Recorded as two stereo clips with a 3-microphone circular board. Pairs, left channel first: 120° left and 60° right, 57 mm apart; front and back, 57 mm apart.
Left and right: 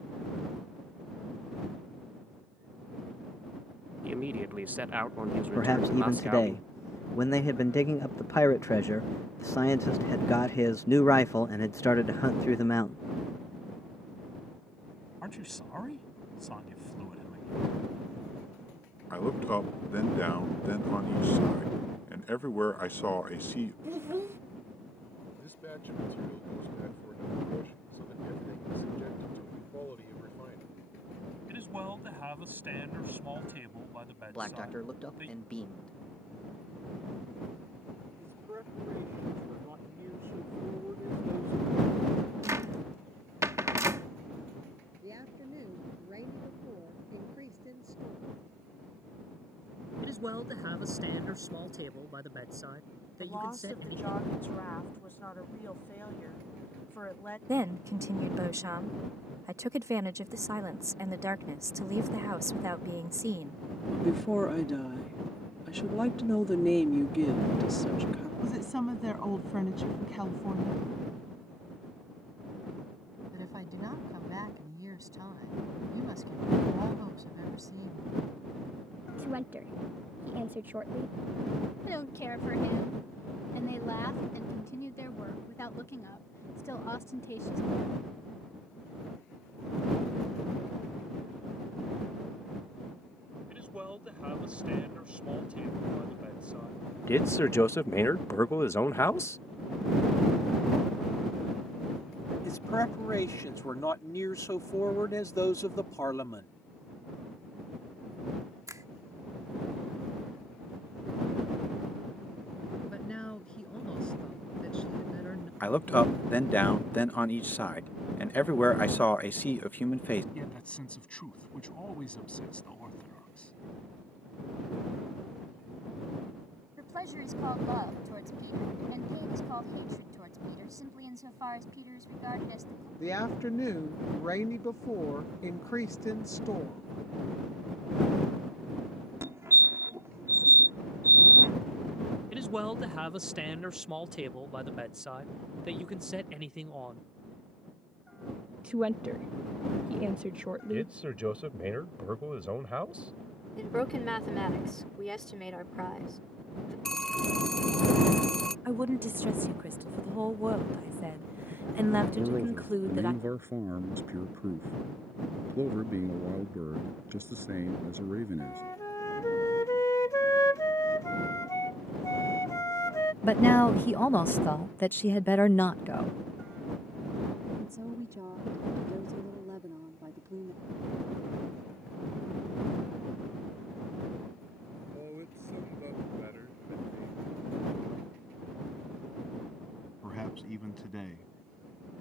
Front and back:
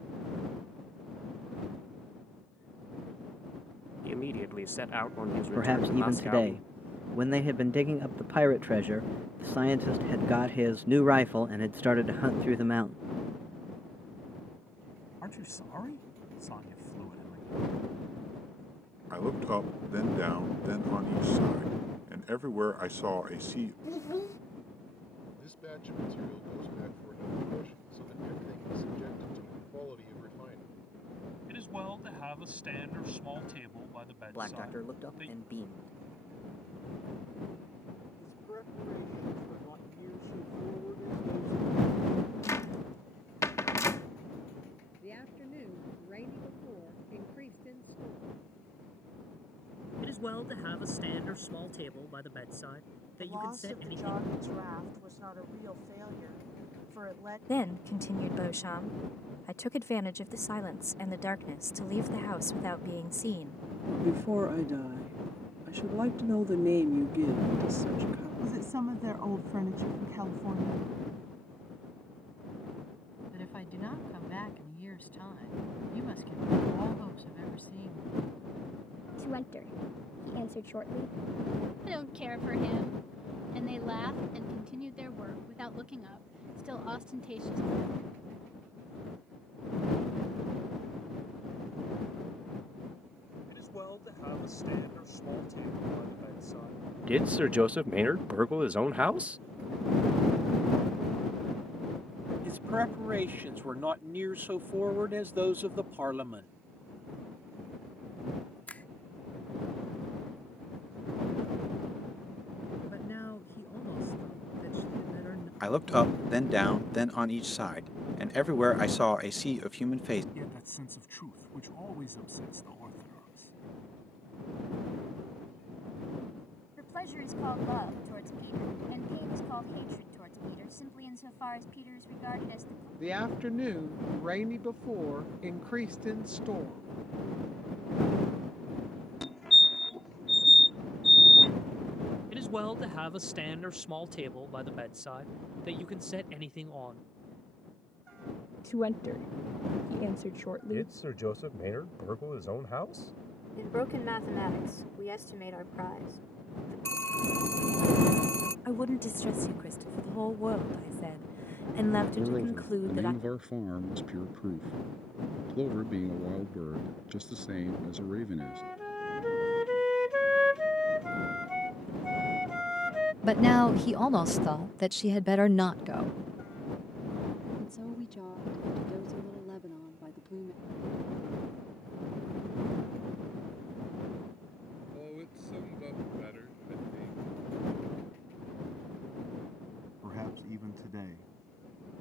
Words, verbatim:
He immediately set out on his return Perhaps to even Moscow. Today. When they had been digging up the pirate treasure, the scientist had got his new rifle and had started to hunt through the mountain. Aren't you sorry? Sonya flew at him. I looked up, then down, then on each side, and everywhere I saw a sea. This batch of material goes back for another push, so that everything is subjected to equality of refining. It is well to have a stand or small table by the bedside. Black Doctor looked up they and beamed. His preparations were not near so forward as those. The afternoon, rainy before, increased in storm. It is well to have a stand or small table by the bedside that you can set anything. The loss of the jogging draft was not a real failure, for it led. Then, continued Beauchamp, I took advantage of the silence and the darkness to leave the house without being seen. Before I die, I should like to know the name you give to such a couple. Was it some of their old furniture from California? But if I do not come back in a year's time, you must give me all hopes of ever seeing me. To enter, he answered shortly. I don't care for him. And they laughed and continued their work without looking up, still ostentatiously. It is well to have a stand or small table by the bedside. Did Sir Joseph Maynard burgle his own house? His preparations were not near so forward as those of the Parliament. I looked up, then down, then on each side, and everywhere I saw a sea of human faces. Yet that sense of truth, which always upsets the Orthodox. For pleasure is called love towards Peter, and pain is called hatred towards Peter, simply insofar as Peter is regarded as the... The afternoon, rainy before, increased in storm. It is well to have a stand or small table by the bedside that you can set anything on. To enter, he answered shortly. Did Sir Joseph Maynard burgle his own house? In broken mathematics, we estimate our prize. I wouldn't distress you, Krista, for the whole world, I said, and left her to conclude that I... The name of our farm was pure proof. Clover being a wild bird, just the same as a raven is. But now he almost thought that she had better not go. And so we jogged to dozy little Lebanon by the Blue Mountain. Oh, it's somewhat better, I think. Perhaps even today.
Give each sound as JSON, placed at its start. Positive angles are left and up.
{"t": 4.0, "sound": "a man speaking", "azimuth_deg": -15}
{"t": 5.5, "sound": "a man speaking", "azimuth_deg": 130}
{"t": 15.2, "sound": "a man speaking", "azimuth_deg": 35}
{"t": 19.1, "sound": "a man speaking", "azimuth_deg": 160}
{"t": 23.8, "sound": "a child speaking", "azimuth_deg": -20}
{"t": 25.3, "sound": "a man speaking", "azimuth_deg": 65}
{"t": 31.5, "sound": "a man speaking", "azimuth_deg": -115}
{"t": 34.3, "sound": "a man speaking", "azimuth_deg": 50}
{"t": 38.2, "sound": "a man speaking", "azimuth_deg": -20}
{"t": 42.4, "sound": "a cupboard door", "azimuth_deg": -30}
{"t": 45.0, "sound": "a woman speaking", "azimuth_deg": -60}
{"t": 50.0, "sound": "a man speaking", "azimuth_deg": -45}
{"t": 53.2, "sound": "a woman speaking", "azimuth_deg": 175}
{"t": 57.5, "sound": "a woman speaking", "azimuth_deg": -35}
{"t": 63.9, "sound": "a woman speaking", "azimuth_deg": -155}
{"t": 68.4, "sound": "a woman speaking", "azimuth_deg": -145}
{"t": 73.3, "sound": "a woman speaking", "azimuth_deg": -60}
{"t": 79.2, "sound": "a woman speaking", "azimuth_deg": -15}
{"t": 81.9, "sound": "a woman speaking", "azimuth_deg": 110}
{"t": 93.5, "sound": "a man speaking", "azimuth_deg": 10}
{"t": 97.1, "sound": "a man speaking", "azimuth_deg": 120}
{"t": 102.4, "sound": "a man speaking", "azimuth_deg": 130}
{"t": 108.7, "sound": "a finger snap", "azimuth_deg": -60}
{"t": 112.9, "sound": "a woman speaking", "azimuth_deg": 45}
{"t": 115.6, "sound": "a man speaking", "azimuth_deg": 85}
{"t": 120.3, "sound": "a man speaking", "azimuth_deg": 50}
{"t": 126.8, "sound": "a woman speaking", "azimuth_deg": -45}
{"t": 133.0, "sound": "a woman speaking", "azimuth_deg": 110}
{"t": 139.2, "sound": "a fire alarm", "azimuth_deg": -90}
{"t": 142.3, "sound": "a man speaking", "azimuth_deg": -115}
{"t": 148.6, "sound": "a woman speaking", "azimuth_deg": 5}
{"t": 150.7, "sound": "a man speaking", "azimuth_deg": 10}
{"t": 153.6, "sound": "a woman speaking", "azimuth_deg": 40}
{"t": 156.8, "sound": "a phone ringing", "azimuth_deg": 40}
{"t": 158.7, "sound": "a woman speaking", "azimuth_deg": -25}
{"t": 162.1, "sound": "a man speaking", "azimuth_deg": -105}
{"t": 168.4, "sound": "a flute", "azimuth_deg": 105}
{"t": 173.2, "sound": "a woman speaking", "azimuth_deg": 95}
{"t": 177.6, "sound": "a woman speaking", "azimuth_deg": -80}
{"t": 184.9, "sound": "a man speaking", "azimuth_deg": -100}
{"t": 190.0, "sound": "a man speaking", "azimuth_deg": -155}